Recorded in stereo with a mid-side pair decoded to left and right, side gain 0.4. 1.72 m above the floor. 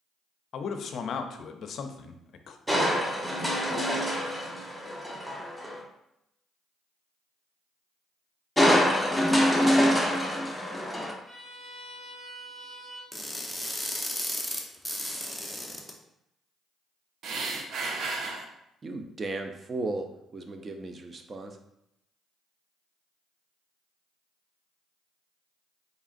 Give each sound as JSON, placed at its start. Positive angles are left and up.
{"t": 0.5, "sound": "a man speaking", "azimuth_deg": 65, "distance_m": 0.5}
{"t": 2.7, "sound": "crushing", "azimuth_deg": -10, "distance_m": 1.3}
{"t": 8.6, "sound": "crushing", "azimuth_deg": 5, "distance_m": 0.9}
{"t": 11.2, "sound": "a violin", "azimuth_deg": 0, "distance_m": 2.0}
{"t": 13.1, "sound": "crushing", "azimuth_deg": 0, "distance_m": 0.9}
{"t": 17.2, "sound": "breathing", "azimuth_deg": -70, "distance_m": 0.6}
{"t": 18.8, "sound": "a man speaking", "azimuth_deg": -40, "distance_m": 0.6}